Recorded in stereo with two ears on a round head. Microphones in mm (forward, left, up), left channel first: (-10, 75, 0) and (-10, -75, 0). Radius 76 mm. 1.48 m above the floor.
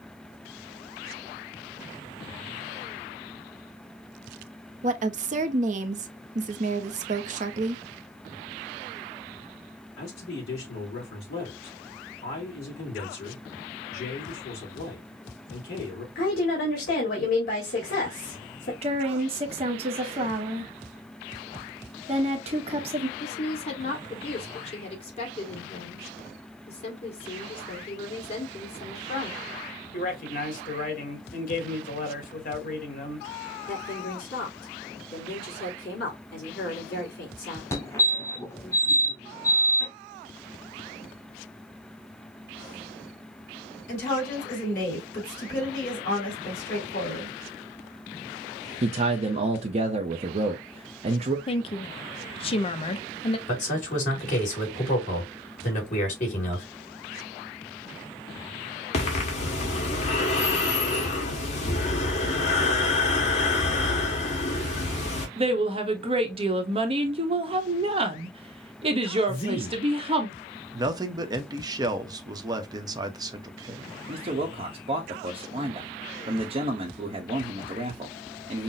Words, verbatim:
What absurd names, Missus Meredith spoke sharply. As to the additional reference letters, I is a condenser, J is force of light, and K is... I do not understand what you mean by six S. Stir in six ounces of flour. Then add two cups of... This news had not produced what she had expected in him. He simply seemed as though he were his entrance in the front. He recognized the writing and gave me the letters without reading them. That fingering stopped. Then Gage's head came up as he heard a very faint sound. Intelligence is innate, but stupidity is honest and straightforward. He tied them all together with a rope and drew... Thank you, she murmured. And it... But such was not the case with Popopo, the Nook we are speaking of. They will have a great deal of money and you will have none. It is your Z. place to be humble. Nothing but empty shelves was left inside the central cave. Mister Wilcox bought the horse Wanda from the gentleman who had won him at the raffle.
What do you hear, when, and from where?
4.8 s a woman speaking: 45° right (ahead or behind), 0.6 m
10.0 s a man speaking: 60° left (ahead or behind), 3 m
16.1 s a woman speaking: 55° left (ahead or behind), 1.5 m
18.8 s a woman speaking: 35° right (ahead or behind), 1.1 m
23.2 s a woman speaking: 35° left (ahead or behind), 1.8 m
29.9 s a man speaking: 55° left (ahead or behind), 1.6 m
33.7 s a woman speaking: 60° left (ahead or behind), 3 m
37.7 s a fire alarm: 15° left (ahead or behind), 0.9 m
43.9 s a woman speaking: 60° left (ahead or behind), 3.5 m
48.8 s a man speaking: 40° right (ahead or behind), 0.5 m
51.5 s a woman speaking: 35° left (ahead or behind), 0.6 m
53.5 s a man speaking: 50° left (ahead or behind), 2.5 m
58.9 s breathing: 40° left (ahead or behind), 1.5 m
65.4 s a woman speaking: 35° right (ahead or behind), 0.9 m
69.3 s a man speaking: 35° left (ahead or behind), 2.5 m
70.7 s a man speaking: 25° right (ahead or behind), 0.7 m
74.1 s a man speaking: 40° right (ahead or behind), 0.8 m